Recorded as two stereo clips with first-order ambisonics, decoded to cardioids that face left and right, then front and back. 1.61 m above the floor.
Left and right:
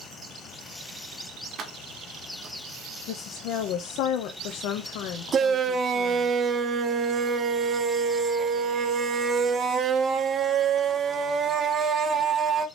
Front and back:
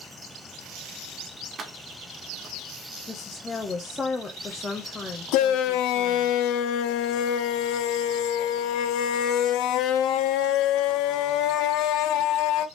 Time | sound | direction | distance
1.6 | keys jangling | 125° right | 0.6 m
3.1 | a woman speaking | 75° left | 0.5 m
5.3 | a shout | 25° right | 0.5 m